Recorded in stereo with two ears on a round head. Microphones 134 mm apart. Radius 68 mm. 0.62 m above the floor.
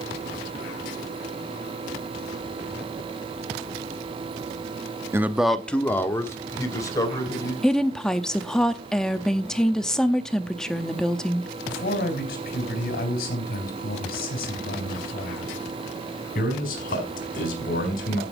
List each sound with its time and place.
5.1 s a man speaking: 20° right (ahead or behind), 0.8 m; by 7.5 s 25° left (ahead or behind), 3 m
7.6 s a woman speaking: 5° left (ahead or behind), 0.7 m
11.7 s a man speaking: 70° left (ahead or behind), 4 m
16.4 s a man speaking: 65° left (ahead or behind), 4.5 m